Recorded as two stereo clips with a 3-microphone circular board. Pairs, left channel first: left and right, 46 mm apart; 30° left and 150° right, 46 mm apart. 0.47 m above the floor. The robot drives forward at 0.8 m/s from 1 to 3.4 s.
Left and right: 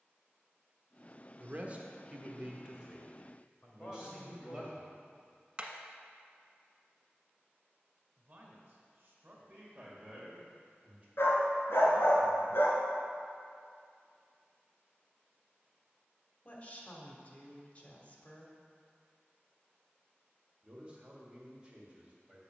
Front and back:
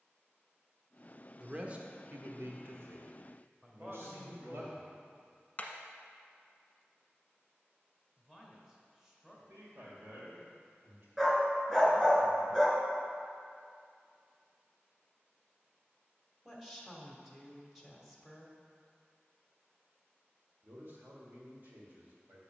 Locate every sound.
1.4 s a man speaking: 90° right, 0.8 m; by 4.6 s 160° right, 1.8 m
3.6 s a man speaking: 140° left, 2 m
5.6 s hammering: 30° right, 1.0 m
8.2 s a man speaking: 65° right, 1.8 m
9.5 s a man speaking: 140° right, 2 m
11.2 s a dog barking: 125° left, 1.6 m
16.4 s a woman speaking: 125° left, 1.4 m
20.6 s a man speaking: 145° right, 1.8 m